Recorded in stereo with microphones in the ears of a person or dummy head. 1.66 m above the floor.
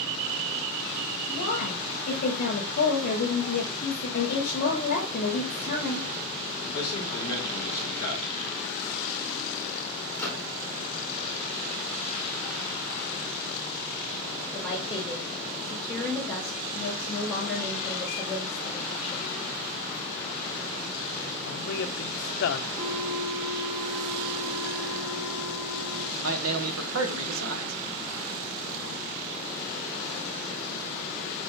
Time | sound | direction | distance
1.3 | a woman speaking | 55° left (ahead or behind) | 6.5 m
6.7 | a man speaking | 25° left (ahead or behind) | 5 m
10.2 | a microwave | 10° left (ahead or behind) | 4.5 m
14.5 | a woman speaking | 10° left (ahead or behind) | 5 m
21.5 | a man speaking | 65° left (ahead or behind) | 1.0 m
22.8 | a bell | 25° left (ahead or behind) | 7.5 m
26.2 | a man speaking | 85° right | 1.4 m